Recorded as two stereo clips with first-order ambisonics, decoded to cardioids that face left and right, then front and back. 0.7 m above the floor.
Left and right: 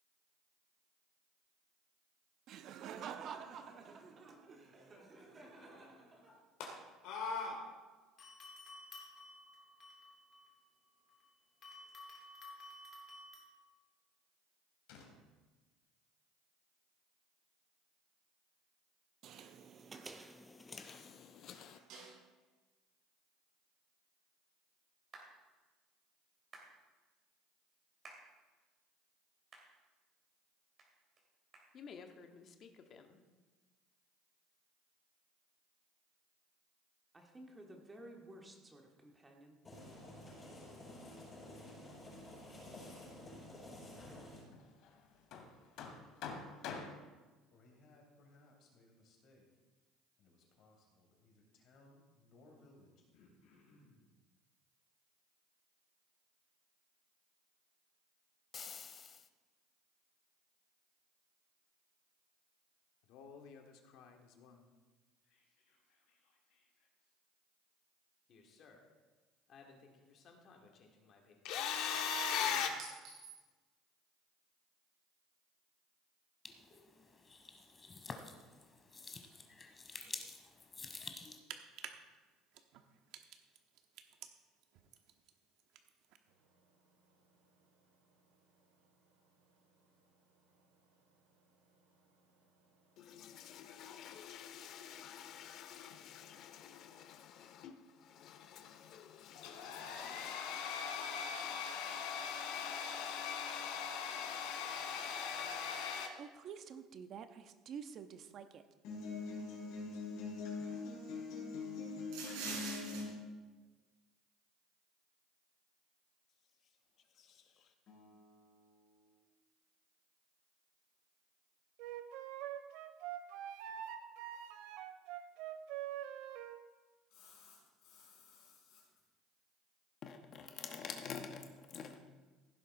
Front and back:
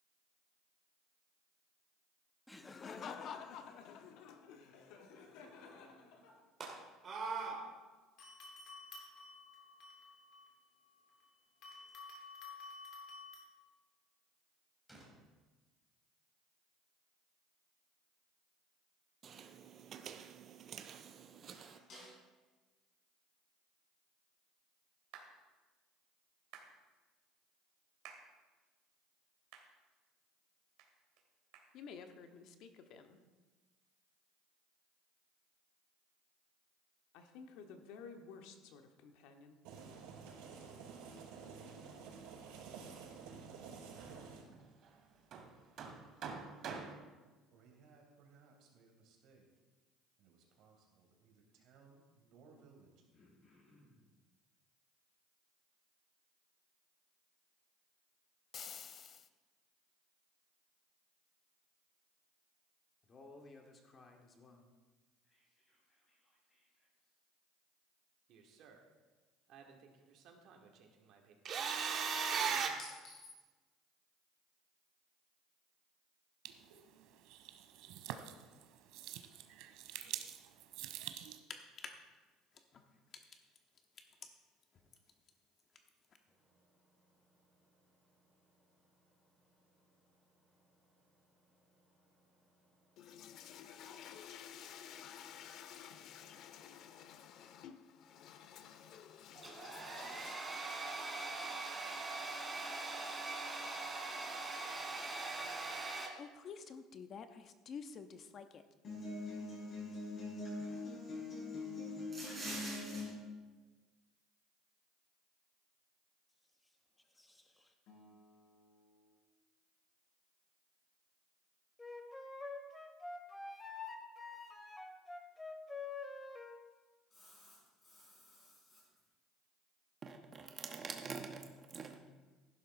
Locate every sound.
2.5 s laughter: 85° right, 0.7 m; by 6.4 s 15° right, 2.5 m
6.6 s a scream: 115° left, 2 m
8.2 s a doorbell: 40° left, 3 m
14.9 s a door slam: 90° left, 2.5 m
19.2 s footsteps: 125° right, 1.0 m; by 21.8 s 120° left, 1.1 m
21.9 s a snare drum: 55° right, 7.5 m
25.1 s a clap: 155° right, 2.5 m
31.7 s a woman speaking: 35° left, 1.0 m
37.1 s a woman speaking: 10° right, 1.4 m
39.6 s boiling: 165° left, 5.5 m
44.5 s hammering: 125° left, 1.5 m
47.5 s a man speaking: 135° left, 3 m
53.1 s throat clearing: 60° left, 6 m
58.5 s frying: 40° left, 0.5 m
63.0 s a man speaking: 65° left, 1.6 m
65.2 s whispering: 70° left, 6 m
68.3 s a man speaking: 140° left, 2 m
71.5 s a drill: 120° left, 1.2 m
72.8 s a clink: 55° right, 6 m
76.5 s crushing: 160° left, 1.0 m
81.5 s crushing: 60° right, 1.0 m
86.3 s a microwave: 80° right, 2.5 m
93.0 s a toilet flushing: 45° left, 0.6 m
99.3 s a hair dryer: 100° left, 1.6 m
106.2 s a woman speaking: 45° right, 0.7 m
108.8 s a guitar: 65° left, 5 m
112.1 s an explosion: 100° right, 7.5 m
116.3 s whispering: 80° left, 0.8 m
117.9 s a guitar: 40° left, 6 m
121.8 s a flute: 80° right, 0.9 m
127.1 s a splash: 70° left, 5.5 m
130.0 s dripping: 120° left, 0.9 m